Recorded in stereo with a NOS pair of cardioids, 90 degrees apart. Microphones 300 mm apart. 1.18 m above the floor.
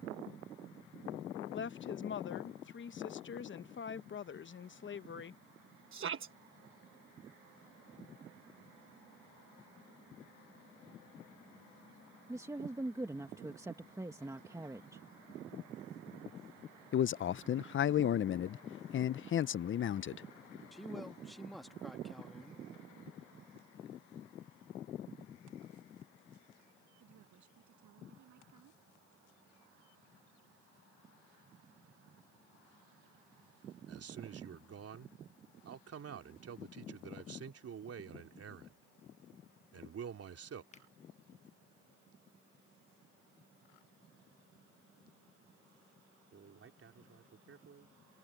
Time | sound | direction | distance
1.5 | a woman speaking | 40° left | ?
5.9 | a shout | 45° right | ?
12.3 | a woman speaking | 10° right | ?
16.9 | a man speaking | 45° left | ?
20.7 | a man speaking | straight ahead | ?
27.0 | a woman speaking | 70° right | ?
33.9 | a man speaking | 50° right | ?
40.7 | a finger snap | 20° left | ?
46.3 | a man speaking | 45° right | ?